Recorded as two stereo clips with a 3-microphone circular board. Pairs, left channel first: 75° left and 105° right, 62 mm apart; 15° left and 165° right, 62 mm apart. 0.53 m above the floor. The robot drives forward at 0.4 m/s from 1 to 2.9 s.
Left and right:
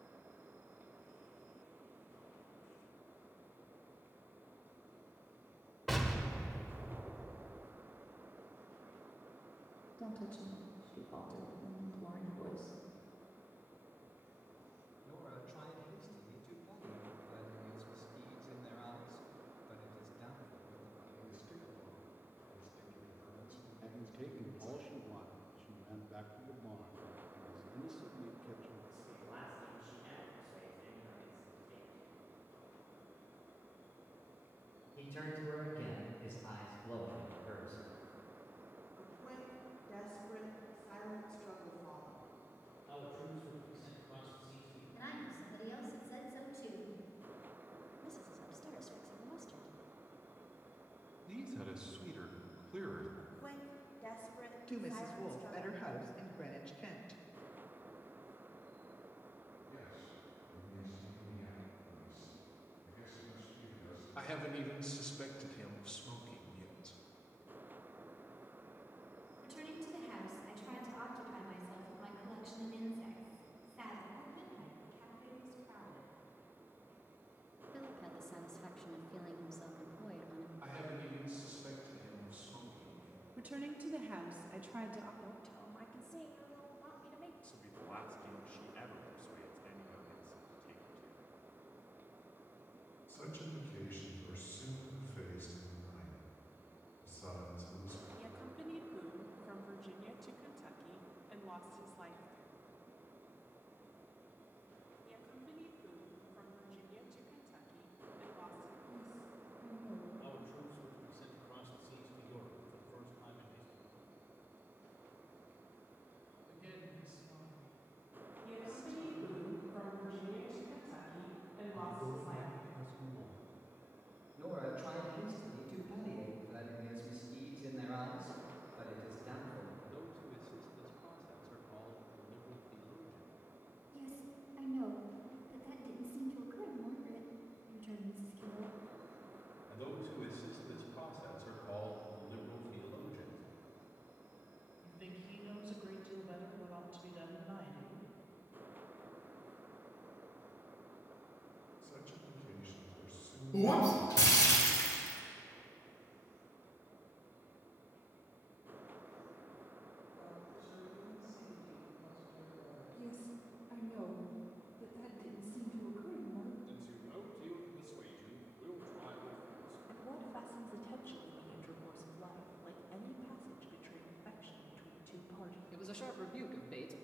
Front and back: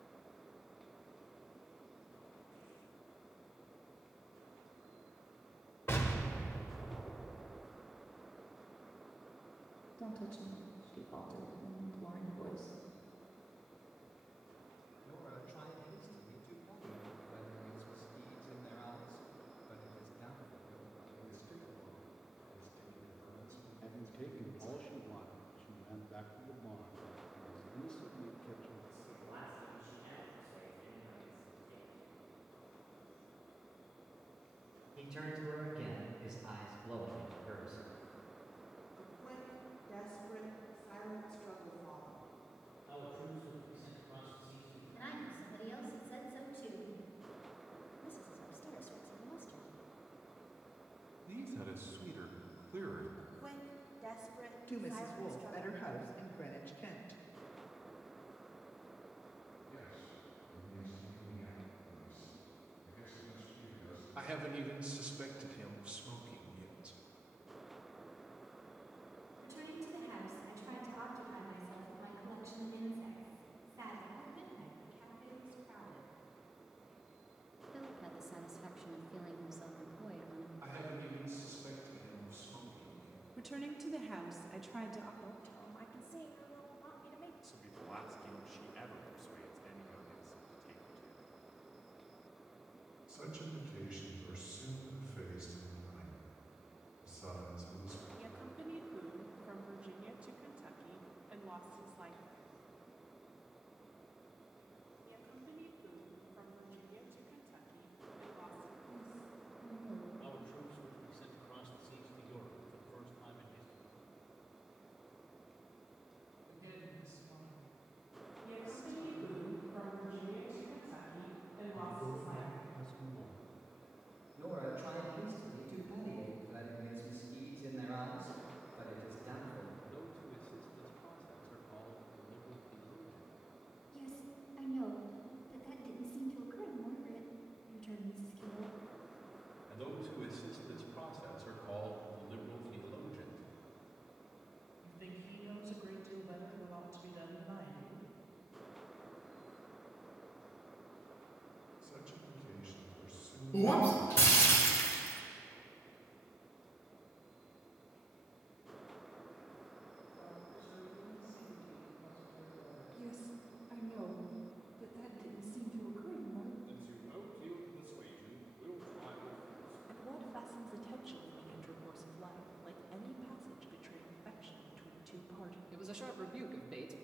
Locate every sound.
5.9 s an explosion: 15° right, 0.7 m
10.0 s a woman speaking: 55° left, 0.9 m
15.1 s a man speaking: 20° left, 1.4 m
21.0 s a man speaking: 160° right, 2.5 m
23.8 s a man speaking: 40° right, 0.8 m
28.9 s a man speaking: 175° right, 2.0 m
35.0 s a man speaking: 120° left, 1.6 m
39.0 s a woman speaking: 55° left, 1.3 m
42.9 s a man speaking: 155° left, 2 m
45.0 s a woman speaking: 70° left, 2.5 m
48.0 s a woman speaking: straight ahead, 0.8 m
51.3 s a man speaking: 170° right, 0.8 m
53.2 s a woman speaking: 120° left, 1.1 m
54.7 s a woman speaking: 20° left, 0.9 m
59.7 s a man speaking: 65° left, 2 m
64.2 s a man speaking: 135° left, 1.0 m
69.4 s a woman speaking: 170° left, 3.5 m
74.1 s a woman speaking: 110° right, 1.7 m
77.7 s a woman speaking: 130° left, 0.6 m
80.6 s a man speaking: 155° right, 1.8 m
83.4 s a woman speaking: 85° right, 0.7 m
85.2 s a woman speaking: 15° left, 0.7 m
87.4 s a man speaking: 100° left, 0.8 m
93.1 s a man speaking: 125° left, 3.5 m
98.2 s a woman speaking: 160° left, 0.7 m
105.1 s a woman speaking: 175° right, 1.1 m
108.9 s a woman speaking: 160° left, 1.7 m
110.2 s a man speaking: 80° left, 1.7 m
116.5 s a woman speaking: 170° right, 3 m
118.4 s a woman speaking: 145° left, 2.5 m
121.8 s a man speaking: 60° right, 1.2 m
124.4 s a man speaking: 155° right, 1.6 m
129.8 s a man speaking: 30° left, 0.8 m
133.9 s a woman speaking: 60° right, 1.2 m
139.7 s a man speaking: 105° left, 2 m
144.8 s a woman speaking: 160° right, 2.5 m
151.8 s a man speaking: 125° left, 2.0 m
153.5 s breaking glass: 65° left, 1.4 m
160.2 s a woman speaking: 70° left, 2 m
162.9 s a woman speaking: 120° left, 2.0 m
166.7 s a man speaking: 170° right, 1.3 m
169.9 s a woman speaking: 110° left, 1.1 m
175.7 s a man speaking: 130° left, 0.7 m